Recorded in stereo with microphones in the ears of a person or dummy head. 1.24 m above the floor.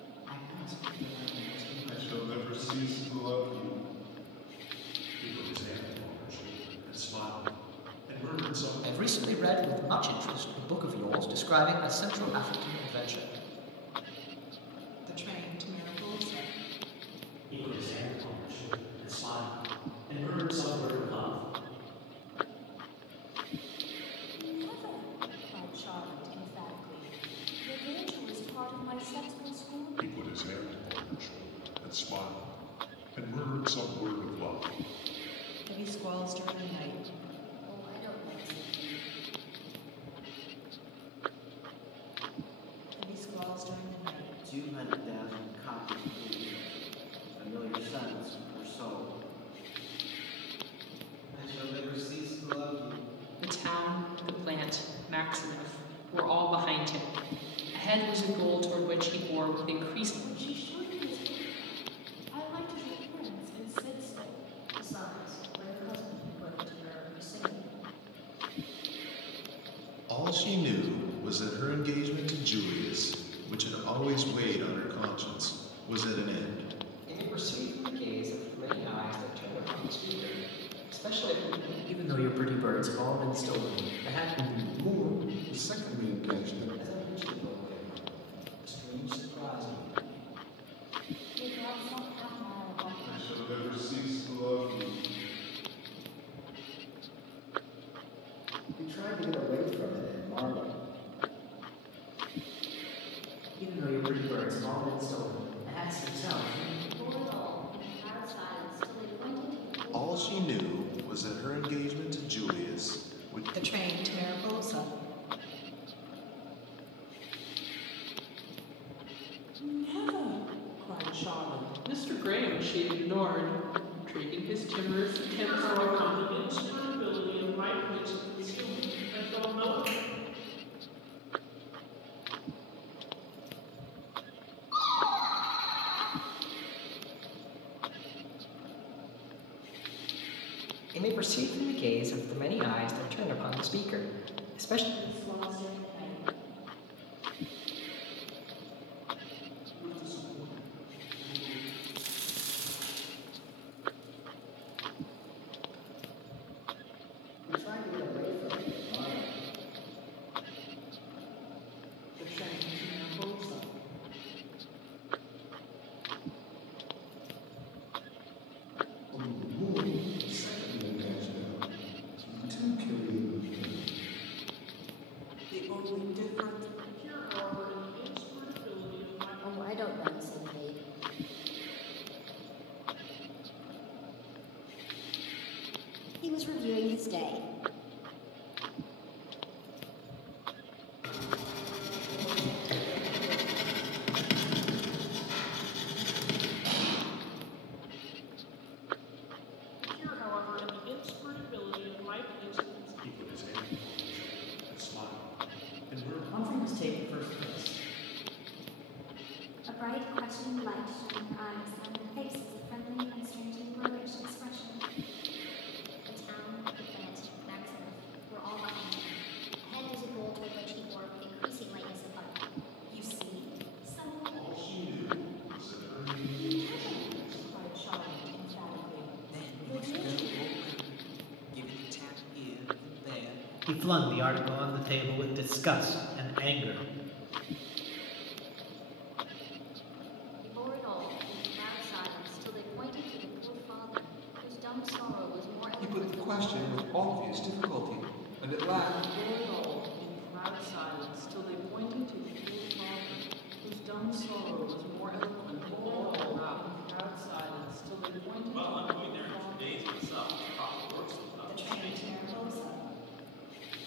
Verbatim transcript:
I shall never cease to love you. He put his hand upon her shoulder and smiled, and murmured something. I've recently read with much interest a book of yours describing a Central African adventure. The Train to Mariposa. He put his hand upon her shoulder and smiled, and murmured some word of love. He put his hand upon her shoulder and smiled, and murmured some word of love. Heavy squalls during the night. Oh, I don't like it. Heavy squalls during the night. Two hundred thousand copies a million sons were sold. I shall never cease to love you. The town, the plant, Maxineff were all behind him. Ahead was a goal toward which he bore with increasing. She showed me his picture. I liked his appearance and said so. Besides, when her husband had put to her singing. All she knew was that her engagement to Julius, which had always weighed on her conscience, was at an end. And it received the gaze of many eyes that turned upon the speaker, especially even though your pretty birds have all been stolen. There had been more the second engagement. As I reached the doorway, a strange surprise on me. I shall never cease to love you. We tried to get away from it and marvel. Even though your pretty birds have all been stolen, the hats themselves. All she knew was that her engagement to Julius would the train to Mariposa. Never, cried Charlotte. Mister Graham she ignored, treating his timorous attempts on her confidence and her ability in the right place of concealment and felt no. It may proceed from the gaze of the many eyes that turn upon the speaker, especially reviewing his day. Here, however, in the inscrutability of my place, he put his hand and smiled. And Humphrey was taken first place. A bright, questioning light shone in her eyes, and in her face was a friendly and strangely boyish expression. He flung the article on the table with disgust and anger. Before it all, in loud silence, till they pointed to the poor father, whose dumb sorrow was more eloquent. He put the question with all of his difficulty, and at last. Before it all, in loud silence, till they pointed to the poor father, whose dumb sorrow was more eloquent than all of loud, in loud silence, till they pointed well, to I'm going there in days myself. The train to Mariposa.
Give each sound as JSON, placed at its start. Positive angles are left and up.
{"t": 0.3, "sound": "a man speaking", "side_deg": -30, "distance_m": 1.7}
{"t": 1.9, "sound": "a man speaking", "side_deg": 40, "distance_m": 2.0}
{"t": 5.2, "sound": "a man speaking", "side_deg": -80, "distance_m": 2.0}
{"t": 8.8, "sound": "a man speaking", "side_deg": -70, "distance_m": 0.8}
{"t": 15.1, "sound": "a woman speaking", "side_deg": -65, "distance_m": 1.2}
{"t": 17.5, "sound": "a man speaking", "side_deg": -20, "distance_m": 2.0}
{"t": 24.4, "sound": "a woman speaking", "side_deg": 40, "distance_m": 1.3}
{"t": 30.0, "sound": "a man speaking", "side_deg": 50, "distance_m": 1.0}
{"t": 35.7, "sound": "a woman speaking", "side_deg": -70, "distance_m": 0.8}
{"t": 37.7, "sound": "a woman speaking", "side_deg": -35, "distance_m": 1.2}
{"t": 43.0, "sound": "a woman speaking", "side_deg": -75, "distance_m": 1.0}
{"t": 44.4, "sound": "a man speaking", "side_deg": 10, "distance_m": 1.2}
{"t": 51.3, "sound": "a man speaking", "side_deg": -10, "distance_m": 1.7}
{"t": 53.4, "sound": "a woman speaking", "side_deg": -45, "distance_m": 0.6}
{"t": 60.2, "sound": "a woman speaking", "side_deg": 80, "distance_m": 0.9}
{"t": 64.8, "sound": "a woman speaking", "side_deg": 15, "distance_m": 2.0}
{"t": 70.1, "sound": "a man speaking", "side_deg": -65, "distance_m": 0.7}
{"t": 77.1, "sound": "a man speaking", "side_deg": -20, "distance_m": 2.0}
{"t": 81.9, "sound": "a man speaking", "side_deg": 50, "distance_m": 1.2}
{"t": 84.4, "sound": "a man speaking", "side_deg": -55, "distance_m": 0.8}
{"t": 86.8, "sound": "a man speaking", "side_deg": -25, "distance_m": 1.7}
{"t": 91.4, "sound": "a woman speaking", "side_deg": 35, "distance_m": 1.9}
{"t": 93.0, "sound": "a man speaking", "side_deg": -10, "distance_m": 2.0}
{"t": 98.8, "sound": "a man speaking", "side_deg": 40, "distance_m": 2.5}
{"t": 103.6, "sound": "a man speaking", "side_deg": -5, "distance_m": 1.5}
{"t": 106.9, "sound": "a woman speaking", "side_deg": -40, "distance_m": 2.0}
{"t": 109.9, "sound": "a man speaking", "side_deg": 15, "distance_m": 0.6}
{"t": 113.5, "sound": "a woman speaking", "side_deg": -80, "distance_m": 0.8}
{"t": 119.6, "sound": "a woman speaking", "side_deg": 0, "distance_m": 0.8}
{"t": 121.9, "sound": "a woman speaking", "side_deg": 0, "distance_m": 1.6}
{"t": 125.2, "sound": "a woman speaking", "side_deg": -55, "distance_m": 1.5}
{"t": 129.8, "sound": "a finger snap", "side_deg": -35, "distance_m": 2.5}
{"t": 134.7, "sound": "laughter", "side_deg": 10, "distance_m": 1.3}
{"t": 140.9, "sound": "a man speaking", "side_deg": 40, "distance_m": 0.6}
{"t": 144.9, "sound": "a woman speaking", "side_deg": -60, "distance_m": 1.4}
{"t": 149.7, "sound": "a man speaking", "side_deg": 25, "distance_m": 1.8}
{"t": 151.7, "sound": "a crack", "side_deg": -55, "distance_m": 0.6}
{"t": 157.5, "sound": "a man speaking", "side_deg": 25, "distance_m": 1.8}
{"t": 162.2, "sound": "a woman speaking", "side_deg": 10, "distance_m": 1.9}
{"t": 169.1, "sound": "a man speaking", "side_deg": -45, "distance_m": 1.9}
{"t": 175.5, "sound": "a woman speaking", "side_deg": 65, "distance_m": 1.1}
{"t": 176.9, "sound": "a woman speaking", "side_deg": -60, "distance_m": 0.7}
{"t": 179.4, "sound": "a woman speaking", "side_deg": 20, "distance_m": 0.7}
{"t": 186.2, "sound": "a woman speaking", "side_deg": 30, "distance_m": 0.6}
{"t": 191.0, "sound": "writing", "side_deg": 35, "distance_m": 0.6}
{"t": 196.7, "sound": "an explosion", "side_deg": -45, "distance_m": 0.6}
{"t": 199.8, "sound": "a woman speaking", "side_deg": 35, "distance_m": 0.8}
{"t": 203.0, "sound": "a man speaking", "side_deg": 50, "distance_m": 1.5}
{"t": 206.3, "sound": "a man speaking", "side_deg": 55, "distance_m": 1.1}
{"t": 209.7, "sound": "a woman speaking", "side_deg": 15, "distance_m": 1.4}
{"t": 216.1, "sound": "a woman speaking", "side_deg": 30, "distance_m": 1.1}
{"t": 222.9, "sound": "a woman speaking", "side_deg": -65, "distance_m": 1.3}
{"t": 224.3, "sound": "a man speaking", "side_deg": -85, "distance_m": 1.7}
{"t": 226.4, "sound": "a woman speaking", "side_deg": 35, "distance_m": 1.3}
{"t": 229.3, "sound": "a man speaking", "side_deg": 80, "distance_m": 0.8}
{"t": 233.7, "sound": "a man speaking", "side_deg": -10, "distance_m": 0.5}
{"t": 240.4, "sound": "a woman speaking", "side_deg": -85, "distance_m": 0.8}
{"t": 245.8, "sound": "a woman speaking", "side_deg": -25, "distance_m": 0.7}
{"t": 249.0, "sound": "a woman speaking", "side_deg": -65, "distance_m": 0.7}
{"t": 255.6, "sound": "a woman speaking", "side_deg": -40, "distance_m": 1.2}
{"t": 258.5, "sound": "a man speaking", "side_deg": -70, "distance_m": 1.3}
{"t": 261.5, "sound": "a woman speaking", "side_deg": -30, "distance_m": 2.5}